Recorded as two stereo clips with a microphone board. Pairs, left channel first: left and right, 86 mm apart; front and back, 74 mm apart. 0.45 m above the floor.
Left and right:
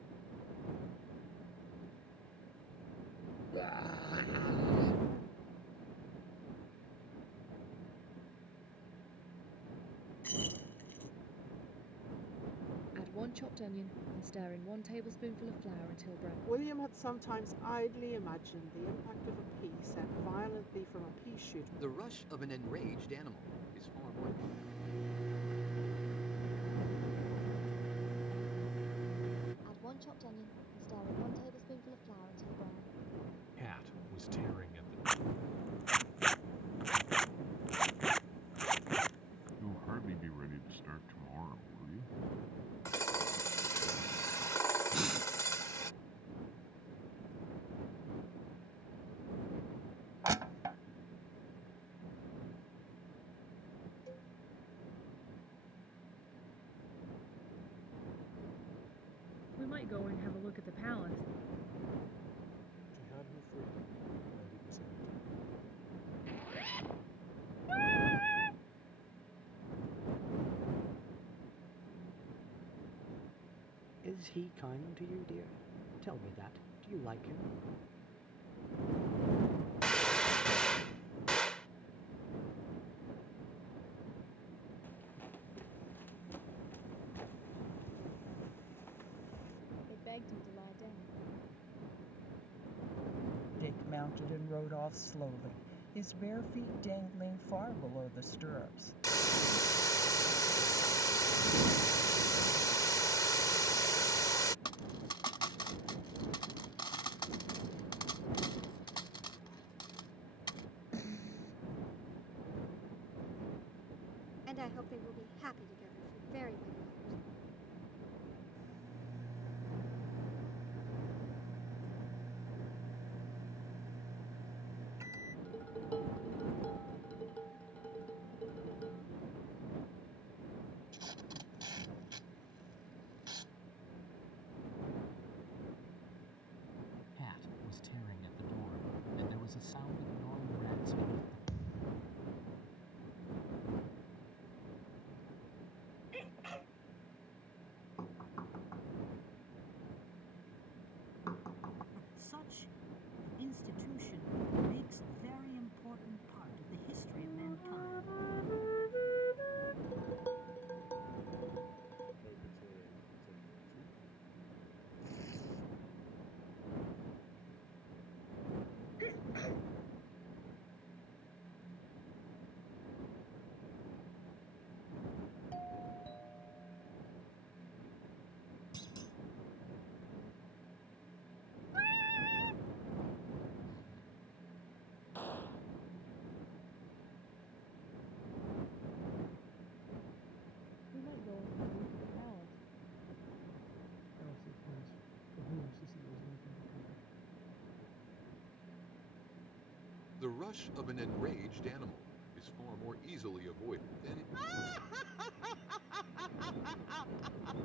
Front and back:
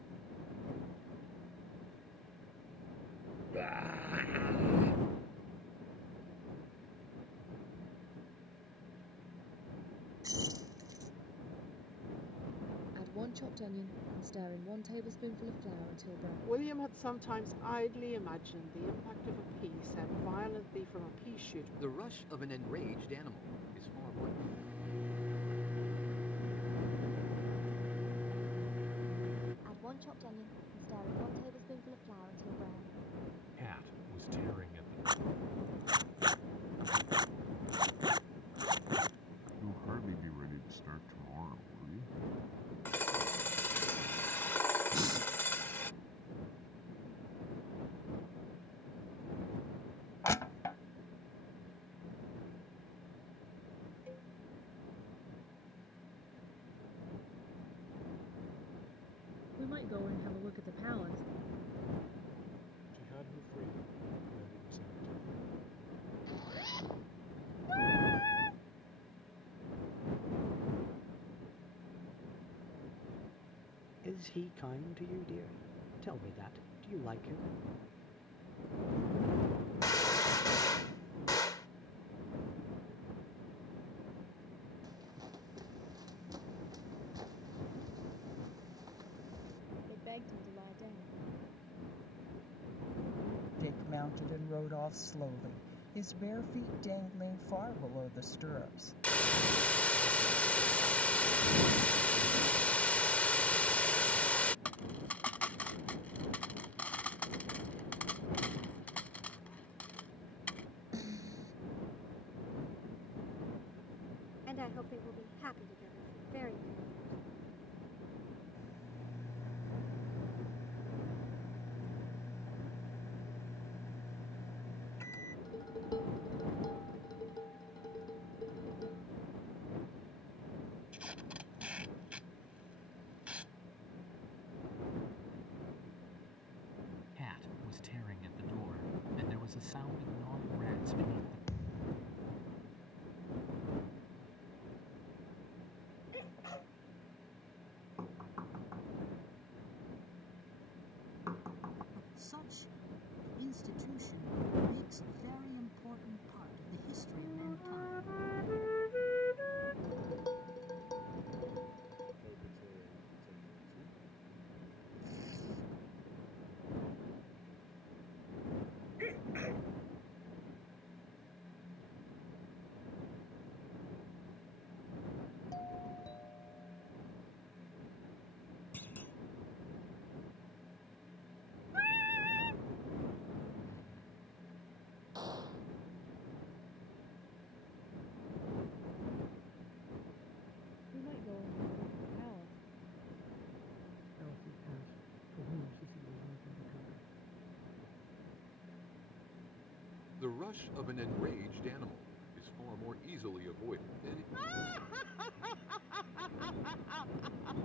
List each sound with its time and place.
3.5 s a scream: 115° left
10.2 s keys jangling: 155° left
12.9 s a woman speaking: 170° right
16.5 s a woman speaking: 55° left
21.8 s a man speaking: 25° left
24.4 s a microwave: 165° right
29.6 s a woman speaking: 110° left
33.6 s a man speaking: 165° left
35.0 s a zipper: 175° left
39.6 s a man speaking: 160° right
42.9 s hammering: 50° left
44.9 s breathing: 175° right
50.2 s crushing: 45° right
54.1 s a cowbell: 115° left
59.6 s a woman speaking: 165° left
62.9 s a man speaking: 55° left
66.3 s a zipper: 20° left
67.7 s singing: 20° left
74.0 s a man speaking: 45° right
79.8 s a gunshot: 10° left
84.8 s footsteps: 155° left; by 89.6 s 150° left
89.9 s a woman speaking: 140° left
93.6 s a woman speaking: 35° left
99.0 s a hiss: 60° left
104.7 s a dropped coin: 65° left
110.9 s a snare drum: 145° left
114.5 s a woman speaking: 5° right
118.5 s a microwave: 45° right
125.5 s dishes clattering: 15° left
130.9 s tape being pulled: 110° right
137.2 s a man speaking: 105° left
141.5 s a thud: 45° left
146.1 s a sneeze: straight ahead
148.0 s knocking: 135° left
151.9 s a man speaking: 150° right
157.2 s a flute: 60° left
159.8 s dishes clattering: 25° left
162.2 s tearing paper: 140° left
169.0 s a sneeze: 125° left
175.5 s a doorbell: 15° left
178.7 s a clunk: 60° left
181.7 s singing: 130° right
183.6 s an explosion: 50° left
185.2 s a gunshot: 155° left
190.9 s a woman speaking: 55° left
194.2 s a man speaking: 115° left
200.2 s a man speaking: 165° right
204.3 s laughter: 5° left